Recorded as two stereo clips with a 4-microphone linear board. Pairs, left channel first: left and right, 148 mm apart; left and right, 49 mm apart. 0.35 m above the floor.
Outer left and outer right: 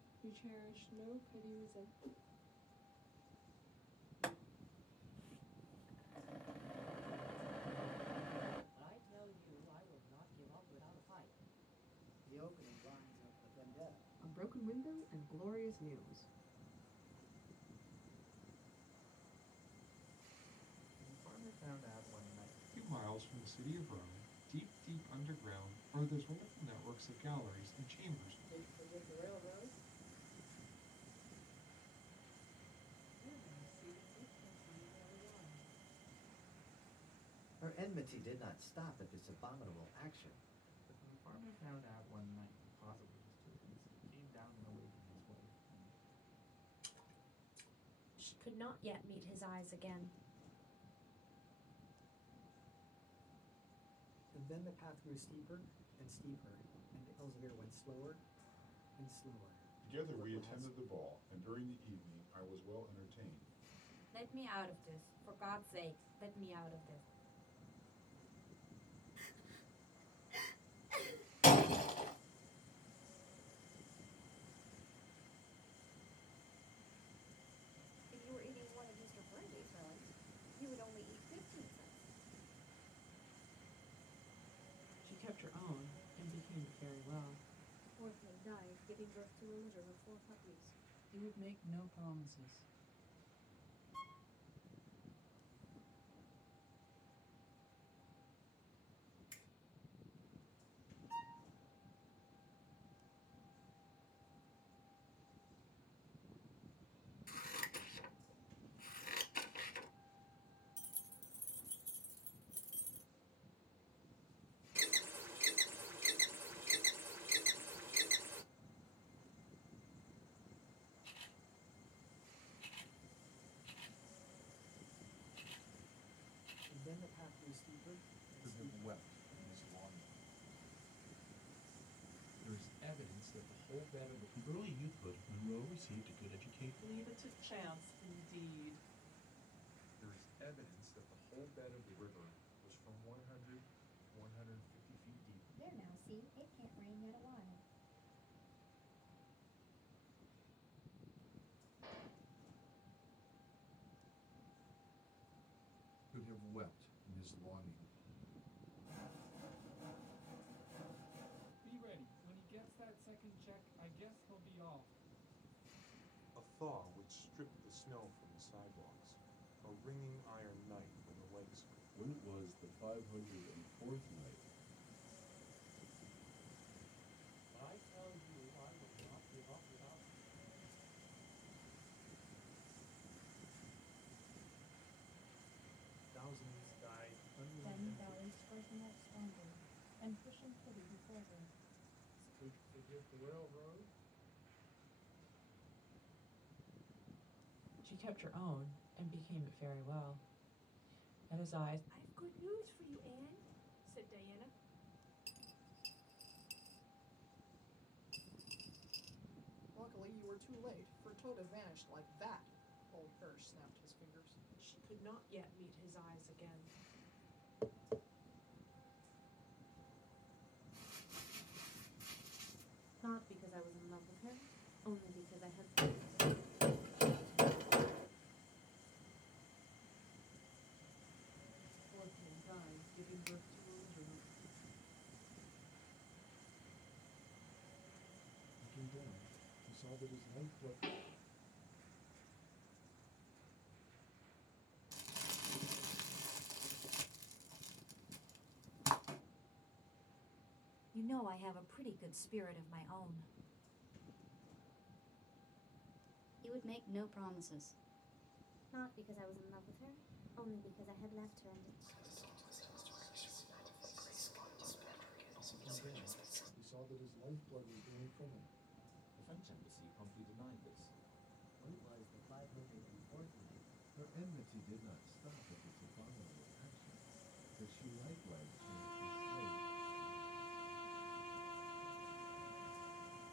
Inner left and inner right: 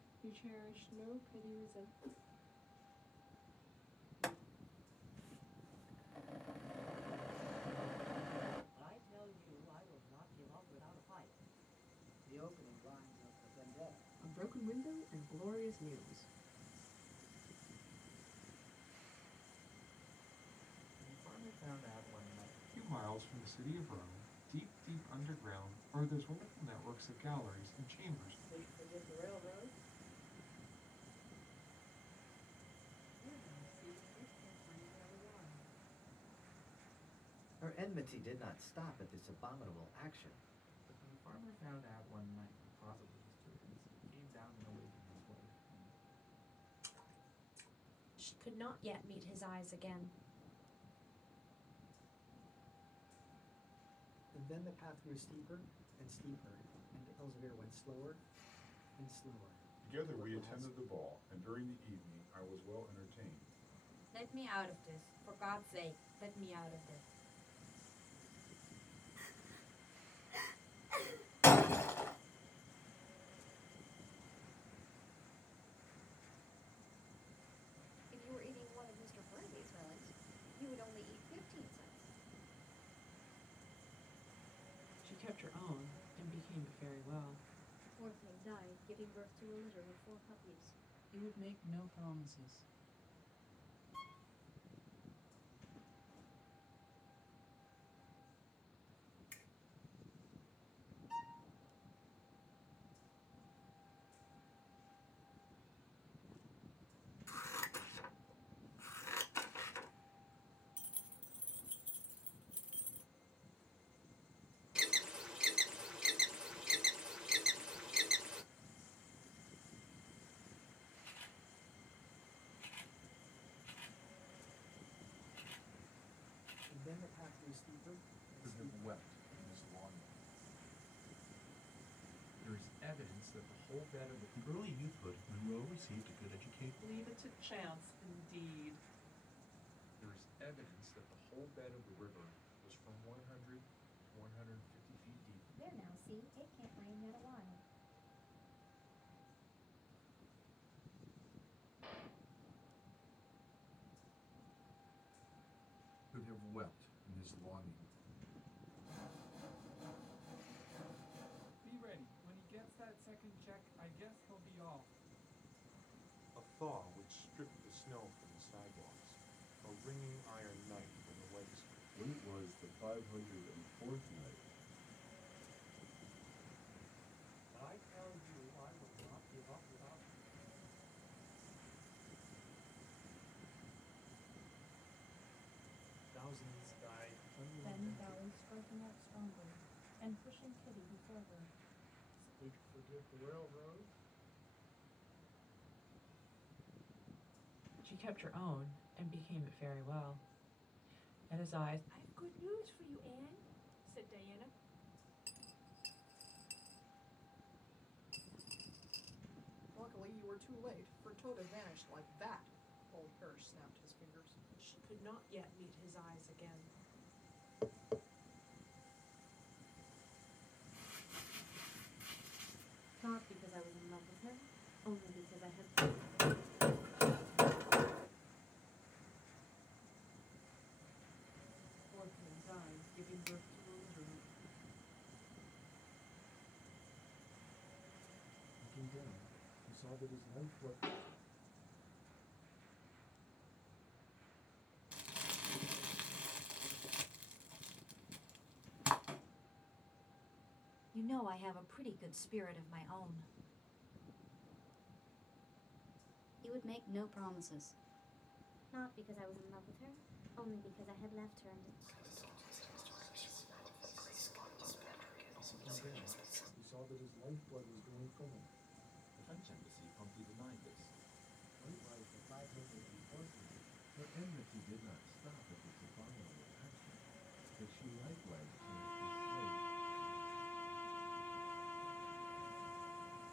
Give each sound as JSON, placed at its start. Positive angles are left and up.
{"t": 0.2, "sound": "a woman speaking", "side_deg": -25, "distance_m": 1.6}
{"t": 2.0, "sound": "a whoosh", "side_deg": 40, "distance_m": 1.3}
{"t": 4.2, "sound": "boiling", "side_deg": 5, "distance_m": 0.9}
{"t": 8.8, "sound": "a man speaking", "side_deg": -30, "distance_m": 1.4}
{"t": 12.3, "sound": "a man speaking", "side_deg": -20, "distance_m": 1.3}
{"t": 14.2, "sound": "a woman speaking", "side_deg": 10, "distance_m": 1.3}
{"t": 21.0, "sound": "a man speaking", "side_deg": -10, "distance_m": 1.2}
{"t": 22.8, "sound": "a man speaking", "side_deg": -50, "distance_m": 1.6}
{"t": 28.5, "sound": "a man speaking", "side_deg": 35, "distance_m": 1.1}
{"t": 33.1, "sound": "a woman speaking", "side_deg": 35, "distance_m": 1.6}
{"t": 37.6, "sound": "a man speaking", "side_deg": 30, "distance_m": 1.2}
{"t": 41.0, "sound": "a man speaking", "side_deg": -15, "distance_m": 1.5}
{"t": 46.8, "sound": "a splash", "side_deg": -80, "distance_m": 1.2}
{"t": 48.2, "sound": "a woman speaking", "side_deg": 10, "distance_m": 1.4}
{"t": 54.3, "sound": "a man speaking", "side_deg": 20, "distance_m": 1.1}
{"t": 59.8, "sound": "a man speaking", "side_deg": -35, "distance_m": 1.9}
{"t": 64.1, "sound": "a woman speaking", "side_deg": -10, "distance_m": 1.2}
{"t": 69.2, "sound": "crying", "side_deg": -55, "distance_m": 1.3}
{"t": 71.4, "sound": "breaking glass", "side_deg": 55, "distance_m": 1.0}
{"t": 78.1, "sound": "a woman speaking", "side_deg": 15, "distance_m": 0.9}
{"t": 85.0, "sound": "a woman speaking", "side_deg": -20, "distance_m": 1.2}
{"t": 87.8, "sound": "a woman speaking", "side_deg": -15, "distance_m": 1.0}
{"t": 91.1, "sound": "a woman speaking", "side_deg": -15, "distance_m": 1.5}
{"t": 93.9, "sound": "a violin", "side_deg": 0, "distance_m": 0.8}
{"t": 99.3, "sound": "a finger snap", "side_deg": 35, "distance_m": 1.3}
{"t": 101.1, "sound": "a violin", "side_deg": -15, "distance_m": 0.6}
{"t": 107.3, "sound": "scissors", "side_deg": 75, "distance_m": 0.6}
{"t": 110.8, "sound": "keys jangling", "side_deg": -25, "distance_m": 0.7}
{"t": 114.8, "sound": "an alarm", "side_deg": -15, "distance_m": 0.7}
{"t": 121.0, "sound": "a camera shutter", "side_deg": 35, "distance_m": 1.5}
{"t": 126.7, "sound": "a man speaking", "side_deg": 20, "distance_m": 1.2}
{"t": 128.4, "sound": "a man speaking", "side_deg": -25, "distance_m": 1.4}
{"t": 132.4, "sound": "a man speaking", "side_deg": -40, "distance_m": 1.9}
{"t": 134.3, "sound": "a man speaking", "side_deg": 35, "distance_m": 1.8}
{"t": 136.8, "sound": "a woman speaking", "side_deg": -25, "distance_m": 1.6}
{"t": 140.0, "sound": "a man speaking", "side_deg": 20, "distance_m": 1.2}
{"t": 145.5, "sound": "a woman speaking", "side_deg": -40, "distance_m": 1.7}
{"t": 151.8, "sound": "a gunshot", "side_deg": -25, "distance_m": 0.9}
{"t": 156.1, "sound": "a man speaking", "side_deg": 40, "distance_m": 1.8}
{"t": 158.8, "sound": "sawing", "side_deg": -15, "distance_m": 1.3}
{"t": 161.6, "sound": "a man speaking", "side_deg": -45, "distance_m": 1.6}
{"t": 166.3, "sound": "a man speaking", "side_deg": -25, "distance_m": 0.9}
{"t": 171.9, "sound": "a man speaking", "side_deg": -50, "distance_m": 1.4}
{"t": 177.5, "sound": "a man speaking", "side_deg": 25, "distance_m": 1.8}
{"t": 179.0, "sound": "a drawer", "side_deg": 55, "distance_m": 1.1}
{"t": 186.1, "sound": "a man speaking", "side_deg": 10, "distance_m": 0.8}
{"t": 187.6, "sound": "a woman speaking", "side_deg": -25, "distance_m": 1.4}
{"t": 192.4, "sound": "a man speaking", "side_deg": -25, "distance_m": 1.0}
{"t": 197.8, "sound": "a woman speaking", "side_deg": -30, "distance_m": 1.5}
{"t": 201.9, "sound": "a woman speaking", "side_deg": -20, "distance_m": 1.3}
{"t": 205.3, "sound": "a dropped coin", "side_deg": -45, "distance_m": 0.7}
{"t": 209.8, "sound": "a woman speaking", "side_deg": -25, "distance_m": 1.2}
{"t": 214.6, "sound": "a woman speaking", "side_deg": 10, "distance_m": 1.4}
{"t": 217.6, "sound": "tapping", "side_deg": -15, "distance_m": 0.5}
{"t": 220.7, "sound": "crumpling", "side_deg": -25, "distance_m": 1.8}
{"t": 223.0, "sound": "a woman speaking", "side_deg": 5, "distance_m": 1.0}
{"t": 225.8, "sound": "hammering", "side_deg": -55, "distance_m": 1.3}
{"t": 231.8, "sound": "a woman speaking", "side_deg": 40, "distance_m": 1.2}
{"t": 233.3, "sound": "a finger snap", "side_deg": 0, "distance_m": 0.6}
{"t": 238.6, "sound": "a man speaking", "side_deg": 45, "distance_m": 1.3}
{"t": 240.8, "sound": "a pop", "side_deg": 65, "distance_m": 0.8}
{"t": 244.9, "sound": "crumpling", "side_deg": -25, "distance_m": 0.9}
{"t": 250.9, "sound": "a woman speaking", "side_deg": 15, "distance_m": 1.0}
{"t": 256.4, "sound": "a woman speaking", "side_deg": 0, "distance_m": 0.9}
{"t": 258.7, "sound": "a woman speaking", "side_deg": 25, "distance_m": 0.9}
{"t": 261.8, "sound": "whispering", "side_deg": 30, "distance_m": 1.0}
{"t": 265.5, "sound": "a man speaking", "side_deg": -50, "distance_m": 1.2}
{"t": 269.2, "sound": "a man speaking", "side_deg": 15, "distance_m": 1.8}
{"t": 271.6, "sound": "a man speaking", "side_deg": 35, "distance_m": 1.5}
{"t": 274.0, "sound": "a man speaking", "side_deg": -30, "distance_m": 1.9}
{"t": 278.6, "sound": "a violin", "side_deg": 40, "distance_m": 0.5}